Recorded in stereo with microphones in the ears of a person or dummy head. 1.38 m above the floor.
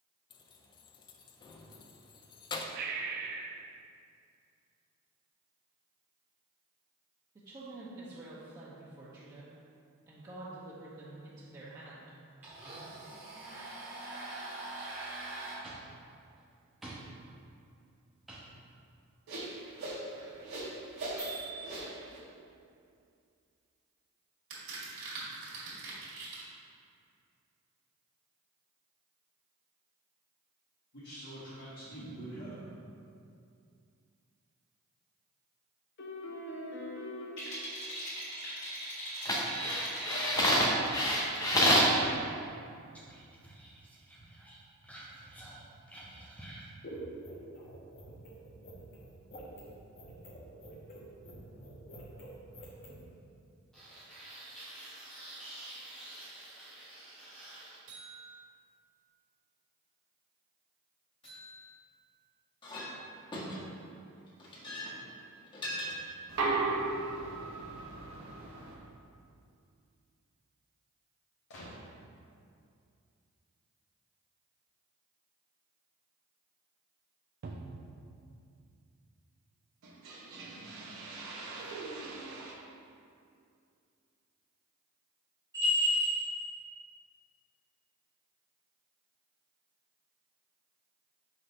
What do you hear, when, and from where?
0.3 s keys jangling: 30° left (ahead or behind), 0.5 m
2.8 s breathing: 50° right (ahead or behind), 0.6 m
7.3 s a woman speaking: 25° right (ahead or behind), 1.0 m
12.4 s a blender: 5° right (ahead or behind), 1.0 m
15.6 s an alarm clock: centre (ahead or behind), 0.8 m
19.3 s a whoosh: 65° right (ahead or behind), 2.5 m
21.2 s a microwave: 50° right (ahead or behind), 1.4 m
24.5 s a crack: 65° right (ahead or behind), 2.5 m
30.9 s a man speaking: 55° left (ahead or behind), 2 m
36.0 s a piano: 60° left (ahead or behind), 1.0 m
37.4 s a rattle: 70° left (ahead or behind), 1.7 m
39.2 s a drill: 20° left (ahead or behind), 0.8 m
43.0 s whispering: 5° left (ahead or behind), 1.0 m
46.8 s scissors: 40° left (ahead or behind), 1.0 m
53.7 s tearing paper: centre (ahead or behind), 1.5 m
57.9 s a buzzer: 40° right (ahead or behind), 1.8 m
61.2 s a buzzer: 35° left (ahead or behind), 2 m
62.6 s a clink: 30° left (ahead or behind), 1.3 m
66.3 s knocking: 70° right (ahead or behind), 1.4 m
71.5 s a gunshot: 65° left (ahead or behind), 1.2 m
77.4 s a cupboard door: 55° right (ahead or behind), 0.6 m
79.8 s a toilet flushing: 75° right (ahead or behind), 1.1 m
81.5 s a child speaking: 40° left (ahead or behind), 2 m
85.5 s a bell: 20° right (ahead or behind), 1.8 m